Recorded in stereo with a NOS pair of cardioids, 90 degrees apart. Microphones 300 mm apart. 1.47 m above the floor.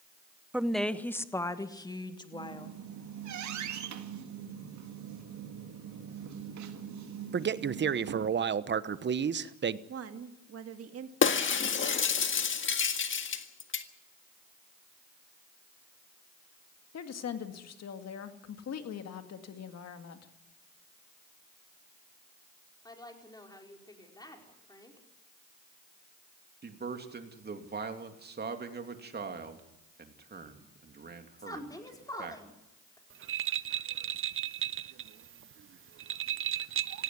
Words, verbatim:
From there he spied a huge whale. Forget your theory for a while, Parker, please. Beg. One, whether the in Their descendants are still there, completely adapted to the environment. I'd like to know how you figured that out, Frank. She burst into the violent sobbing of a child and turned and ran hurriedly. Something is falling.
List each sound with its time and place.
0.5 s a woman speaking: 5° right, 0.9 m; by 2.7 s 15° left, 3 m
2.3 s a squeak: 70° right, 2.0 m
7.3 s a man speaking: 35° right, 1.0 m
9.9 s a woman speaking: 50° right, 2.5 m
11.2 s breaking glass: 45° left, 1.7 m
16.9 s a woman speaking: 60° left, 2 m
22.9 s a woman speaking: 15° left, 5 m
26.6 s a man speaking: 35° right, 3 m
31.4 s a woman speaking: 10° left, 4.5 m
33.1 s a rattle: 45° right, 0.6 m